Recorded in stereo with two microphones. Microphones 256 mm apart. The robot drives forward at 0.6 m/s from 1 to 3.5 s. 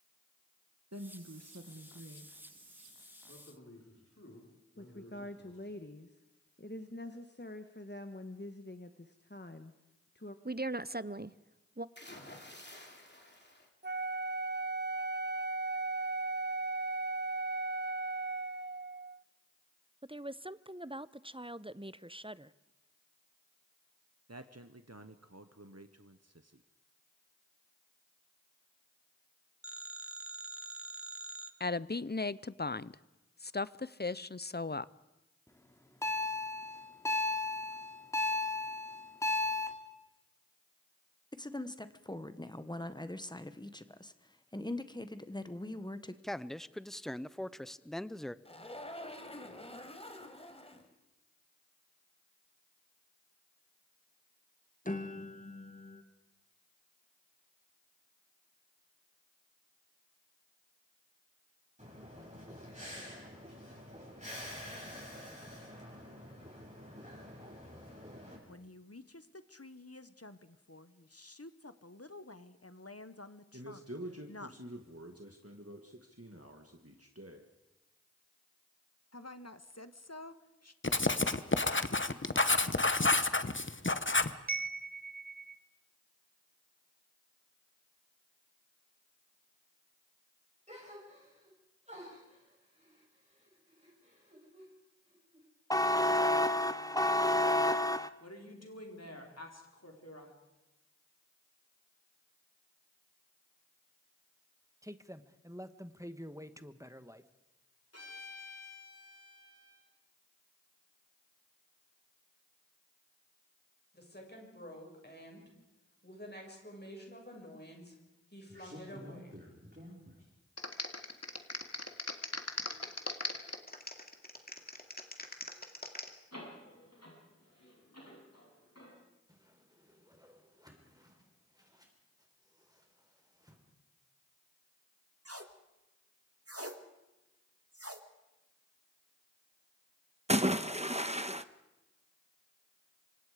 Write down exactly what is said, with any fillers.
Then he grew suddenly grave. Not the belief is true. With regard to ladies, it is necessary for them when visiting at this time to... We dare not suddenly. What? But there was something about the child that made her shudder. That gently Donnie called to him Rachel and Sissy. Add a beaten egg to bind. Stuff the fish and sew up. Six of them stepped forward now, one on either side of each of us, and indicated that we were to... Cavendish could discern the fortress, then desert. The tree he is jumping for, he shoots up a little way and lands on the trunk. In this diligent not... pursuit of words, I spend about sixteen hours of each day. Have I not said so? Asked Corfira. Take them and let them pave your way to a better life. The second broke, and, with an exclamation of annoyance, he flung it away. There in the darkness.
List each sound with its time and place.
0.9 s a woman speaking: 90° right, 1.2 m; by 2.4 s 55° right (ahead or behind), 1.5 m
3.3 s a man speaking: 60° left (ahead or behind), 4.5 m; by 5.8 s 65° left (ahead or behind), 4 m
4.8 s a woman speaking: 40° left (ahead or behind), 1.1 m
10.4 s a woman speaking: 40° right (ahead or behind), 0.6 m
11.9 s a splash: 40° left (ahead or behind), 3 m
13.8 s a flute: 45° right (ahead or behind), 0.5 m
20.0 s a woman speaking: 20° right (ahead or behind), 0.5 m
24.3 s a man speaking: 75° right (ahead or behind), 0.9 m
29.6 s a phone ringing: 55° right (ahead or behind), 1.3 m
31.6 s a woman speaking: 40° left (ahead or behind), 0.6 m
35.5 s a bell: 10° left (ahead or behind), 2 m
41.3 s a woman speaking: 15° left (ahead or behind), 1.2 m
46.2 s a man speaking: centre (ahead or behind), 0.7 m
48.5 s a zipper: 25° left (ahead or behind), 2 m
54.9 s a piano: 30° left (ahead or behind), 1.7 m
61.8 s breathing: 30° right (ahead or behind), 7 m
68.5 s a woman speaking: 65° left (ahead or behind), 1.2 m
73.5 s a man speaking: 65° right (ahead or behind), 1.6 m
79.1 s a woman speaking: 75° left (ahead or behind), 1.2 m
80.8 s writing: 50° left (ahead or behind), 0.9 m
84.5 s a chime: 35° right (ahead or behind), 0.6 m
90.7 s a gasp: 25° right (ahead or behind), 7 m
95.7 s a buzzer: 15° left (ahead or behind), 0.7 m
98.2 s a woman speaking: 80° left, 4.5 m
104.8 s a man speaking: 10° right (ahead or behind), 1.1 m
107.9 s a violin: 75° left (ahead or behind), 6.5 m
113.9 s a woman speaking: 40° left (ahead or behind), 6 m
118.5 s a man speaking: 40° right (ahead or behind), 5 m
120.6 s a clap: 75° left (ahead or behind), 1.7 m
123.7 s a clap: 35° left (ahead or behind), 2 m
126.3 s a door slam: 80° left, 8.5 m
129.3 s a whoosh: 15° right (ahead or behind), 4 m
135.2 s tape being pulled: 65° right (ahead or behind), 1.6 m
140.3 s a splash: 25° right (ahead or behind), 0.8 m